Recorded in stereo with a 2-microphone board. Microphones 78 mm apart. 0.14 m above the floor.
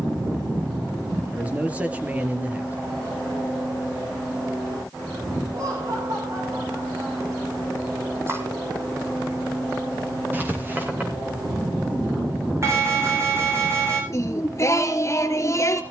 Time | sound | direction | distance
1.3 | a man speaking | 20° right (ahead or behind) | 3.5 m
5.5 | laughter | 50° right (ahead or behind) | 8.5 m
8.3 | cutlery clinking | 30° right (ahead or behind) | 3 m
10.3 | writing | 25° right (ahead or behind) | 6 m
12.6 | an alarm | 35° right (ahead or behind) | 9 m
14.1 | singing | 40° left (ahead or behind) | 2 m